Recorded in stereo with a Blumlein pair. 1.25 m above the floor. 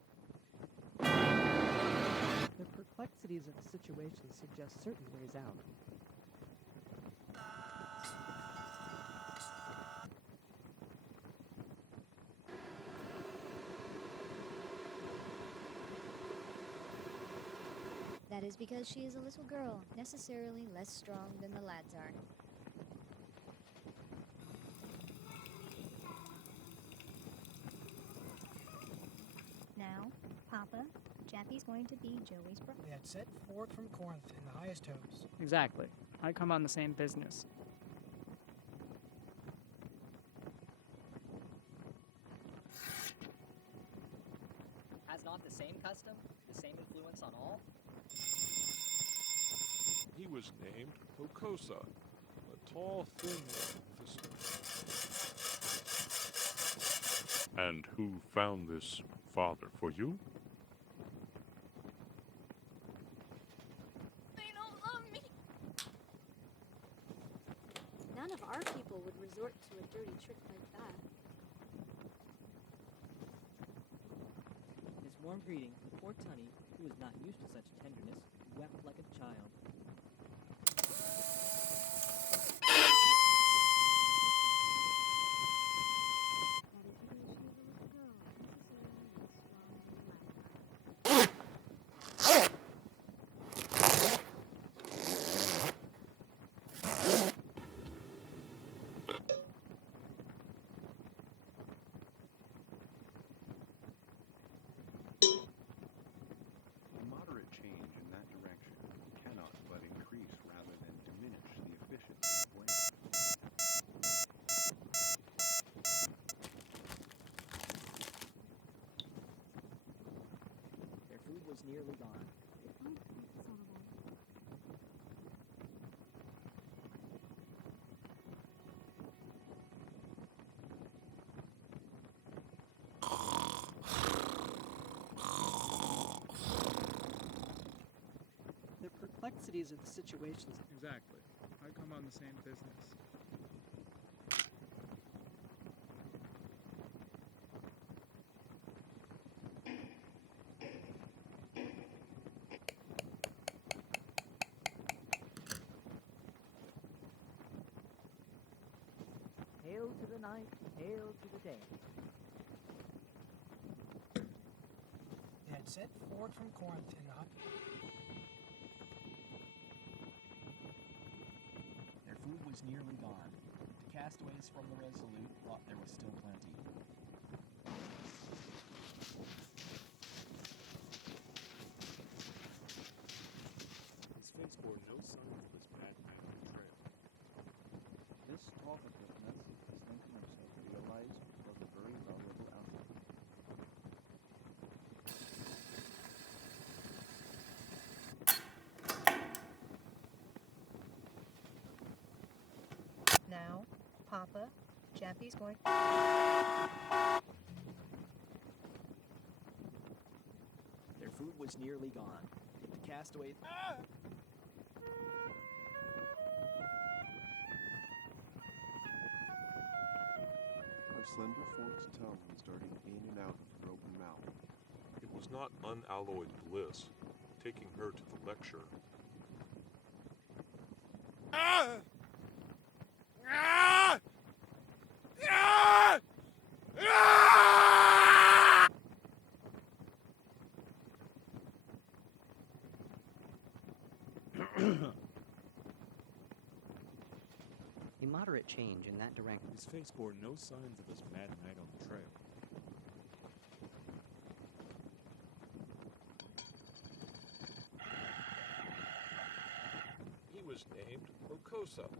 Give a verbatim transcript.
The perplexities of the situation suggest certain ways out. That is because she is a little girl, necessarily less strong than the lads are. Now, Papa, Jappy's going to be Joey's brother. We had set forth from Corinth in the highest hopes. Exactly. I come on the same business. Has not the same custom, the same influence on all? He was named Hokosa, a tall, thin man with a stone. And who found this father for you? They don't love me. None of our people would resort to a dirty trick like that. In his warm greeting, poor Tunny, who was not used to such tenderness, wept like a child. Change in that direction cannot but increase rather than diminish the efficiency of waste. Their food was nearly gone. The perplexities of the situations. Exactly. I come on the same business. Hail to the night, hail to the day. They had set forth from Corinth in the food was nearly gone. The castaways from the Resolute thought there was still plenty. His face bore no sign of his bad family trail. This talkativeness, as Lincoln himself realized, was a very valuable outlook. Now, Papa, Jappy's going... Their food was nearly gone. The castaways... Ah! Her slender forked tongue was darting in and out of her open mouth. It was not unalloyed bliss, taking her to the lecture. Ah! Ah! Ah! Ah! A moderate change in that direction. His face bore no signs of his mad night on the trail. He was named Hokosa,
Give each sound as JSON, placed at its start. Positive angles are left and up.
{"t": 1.0, "sound": "a chime", "azimuth_deg": -10}
{"t": 2.6, "sound": "a man speaking", "azimuth_deg": -10}
{"t": 7.3, "sound": "singing", "azimuth_deg": -20}
{"t": 12.5, "sound": "boiling", "azimuth_deg": -5}
{"t": 18.3, "sound": "a woman speaking", "azimuth_deg": -20}
{"t": 24.4, "sound": "a running tap", "azimuth_deg": 45}
{"t": 29.8, "sound": "a woman speaking", "azimuth_deg": -50}
{"t": 32.8, "sound": "a man speaking", "azimuth_deg": -10}
{"t": 35.4, "sound": "a woman speaking", "azimuth_deg": 55}
{"t": 42.7, "sound": "tearing paper", "azimuth_deg": 60}
{"t": 45.1, "sound": "a man speaking", "azimuth_deg": 55}
{"t": 48.1, "sound": "a fire alarm", "azimuth_deg": -30}
{"t": 50.1, "sound": "a man speaking", "azimuth_deg": -25}
{"t": 53.2, "sound": "sawing", "azimuth_deg": 15}
{"t": 57.6, "sound": "a man speaking", "azimuth_deg": 10}
{"t": 64.4, "sound": "crying", "azimuth_deg": 30}
{"t": 65.8, "sound": "a squeak", "azimuth_deg": 0}
{"t": 68.1, "sound": "a woman speaking", "azimuth_deg": 5}
{"t": 75.0, "sound": "a man speaking", "azimuth_deg": 35}
{"t": 80.7, "sound": "a camera shutter", "azimuth_deg": -55}
{"t": 82.6, "sound": "a violin", "azimuth_deg": 35}
{"t": 86.7, "sound": "a woman speaking", "azimuth_deg": 65}
{"t": 91.0, "sound": "a zipper", "azimuth_deg": -30}
{"t": 97.6, "sound": "breathing", "azimuth_deg": -10}
{"t": 99.3, "sound": "a cowbell", "azimuth_deg": -70}
{"t": 105.2, "sound": "a cowbell", "azimuth_deg": 60}
{"t": 107.0, "sound": "a man speaking", "azimuth_deg": 55}
{"t": 112.2, "sound": "an alarm clock", "azimuth_deg": -5}
{"t": 116.4, "sound": "a crack", "azimuth_deg": 20}
{"t": 119.0, "sound": "dripping", "azimuth_deg": 5}
{"t": 121.1, "sound": "a man speaking", "azimuth_deg": 30}
{"t": 122.8, "sound": "a woman speaking", "azimuth_deg": 55}
{"t": 133.0, "sound": "snoring", "azimuth_deg": -50}
{"t": 138.8, "sound": "a man speaking", "azimuth_deg": 0}
{"t": 140.7, "sound": "a woman speaking", "azimuth_deg": 15}
{"t": 144.3, "sound": "a camera shutter", "azimuth_deg": -65}
{"t": 149.7, "sound": "ticking", "azimuth_deg": 45}
{"t": 152.7, "sound": "cutlery clinking", "azimuth_deg": 15}
{"t": 155.4, "sound": "a door slam", "azimuth_deg": -10}
{"t": 159.6, "sound": "a man speaking", "azimuth_deg": 25}
{"t": 164.2, "sound": "a thud", "azimuth_deg": 40}
{"t": 165.5, "sound": "a man speaking", "azimuth_deg": -45}
{"t": 167.3, "sound": "a violin", "azimuth_deg": 65}
{"t": 172.1, "sound": "a man speaking", "azimuth_deg": -40}
{"t": 177.7, "sound": "running footsteps", "azimuth_deg": 25}
{"t": 184.2, "sound": "a man speaking", "azimuth_deg": 65}
{"t": 188.3, "sound": "a man speaking", "azimuth_deg": -55}
{"t": 195.1, "sound": "boiling", "azimuth_deg": -55}
{"t": 198.3, "sound": "a door slam", "azimuth_deg": -10}
{"t": 203.3, "sound": "a woman speaking", "azimuth_deg": -10}
{"t": 205.7, "sound": "a buzzer", "azimuth_deg": 20}
{"t": 207.3, "sound": "a ringtone", "azimuth_deg": 25}
{"t": 211.0, "sound": "a man speaking", "azimuth_deg": 10}
{"t": 213.4, "sound": "a scream", "azimuth_deg": 15}
{"t": 214.8, "sound": "a flute", "azimuth_deg": -70}
{"t": 221.0, "sound": "a man speaking", "azimuth_deg": -50}
{"t": 225.0, "sound": "a man speaking", "azimuth_deg": 10}
{"t": 231.3, "sound": "a scream", "azimuth_deg": 25}
{"t": 244.3, "sound": "a cough", "azimuth_deg": 45}
{"t": 248.0, "sound": "a man speaking", "azimuth_deg": -65}
{"t": 249.5, "sound": "a man speaking", "azimuth_deg": 35}
{"t": 256.2, "sound": "a dropped coin", "azimuth_deg": 65}
{"t": 257.8, "sound": "a camera shutter", "azimuth_deg": -60}
{"t": 260.3, "sound": "a man speaking", "azimuth_deg": 5}